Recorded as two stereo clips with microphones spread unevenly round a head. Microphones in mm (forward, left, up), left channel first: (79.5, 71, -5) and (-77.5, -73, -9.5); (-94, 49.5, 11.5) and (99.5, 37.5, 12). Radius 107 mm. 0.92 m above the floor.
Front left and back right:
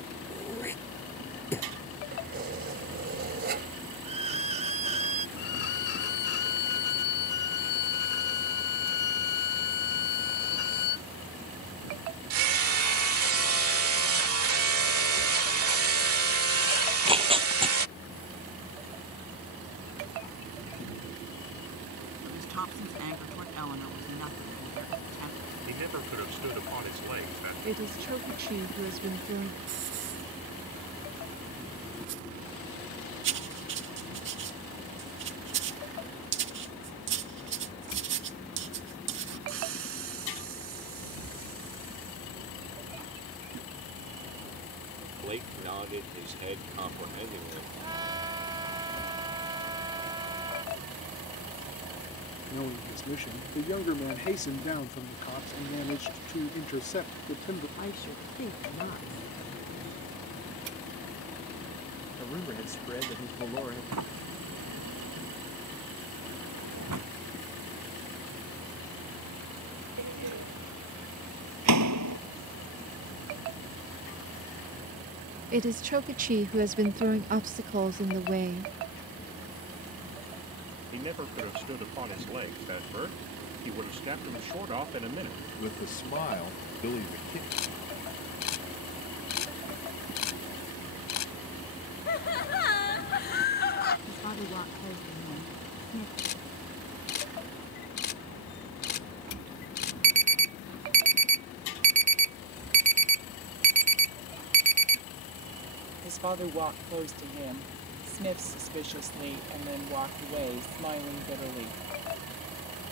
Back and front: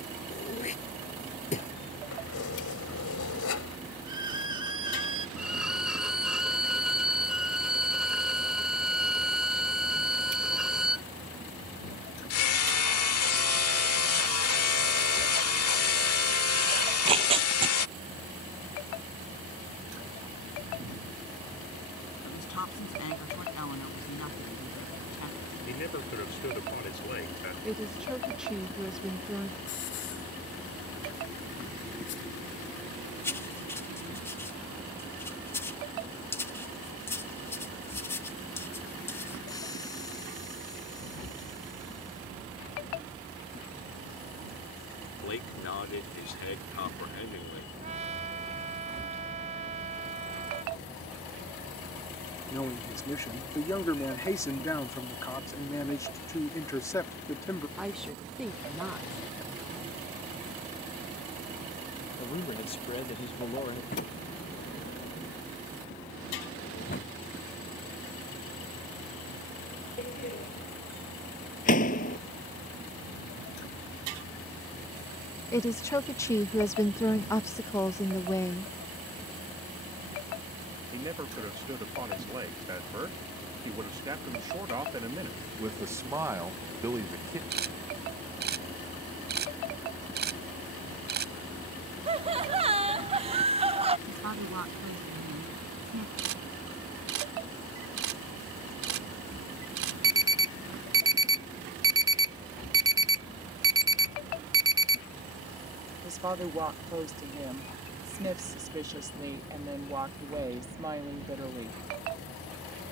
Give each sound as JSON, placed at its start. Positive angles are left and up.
{"t": 0.3, "sound": "throat clearing", "azimuth_deg": 120}
{"t": 2.1, "sound": "keys jangling", "azimuth_deg": 175}
{"t": 4.0, "sound": "a violin", "azimuth_deg": -75}
{"t": 5.4, "sound": "a violin", "azimuth_deg": 80}
{"t": 12.3, "sound": "hammering", "azimuth_deg": -160}
{"t": 16.9, "sound": "tearing paper", "azimuth_deg": -70}
{"t": 22.2, "sound": "a woman speaking", "azimuth_deg": -155}
{"t": 25.7, "sound": "a man speaking", "azimuth_deg": -140}
{"t": 27.6, "sound": "a woman speaking", "azimuth_deg": -90}
{"t": 29.7, "sound": "a hiss", "azimuth_deg": -145}
{"t": 33.2, "sound": "writing", "azimuth_deg": -105}
{"t": 39.5, "sound": "a hiss", "azimuth_deg": -110}
{"t": 45.2, "sound": "a man speaking", "azimuth_deg": 165}
{"t": 47.8, "sound": "a trumpet", "azimuth_deg": -65}
{"t": 52.5, "sound": "a man speaking", "azimuth_deg": 100}
{"t": 57.8, "sound": "a woman speaking", "azimuth_deg": 85}
{"t": 62.2, "sound": "a man speaking", "azimuth_deg": 120}
{"t": 63.9, "sound": "a sliding door", "azimuth_deg": -130}
{"t": 70.0, "sound": "a door slam", "azimuth_deg": -125}
{"t": 75.5, "sound": "a woman speaking", "azimuth_deg": -115}
{"t": 80.9, "sound": "a man speaking", "azimuth_deg": -75}
{"t": 85.6, "sound": "a man speaking", "azimuth_deg": 65}
{"t": 87.5, "sound": "a camera shutter", "azimuth_deg": 30}
{"t": 92.1, "sound": "laughter", "azimuth_deg": 40}
{"t": 94.1, "sound": "a woman speaking", "azimuth_deg": -20}
{"t": 96.2, "sound": "a camera shutter", "azimuth_deg": 0}
{"t": 100.0, "sound": "an alarm", "azimuth_deg": -80}
{"t": 106.0, "sound": "a woman speaking", "azimuth_deg": -75}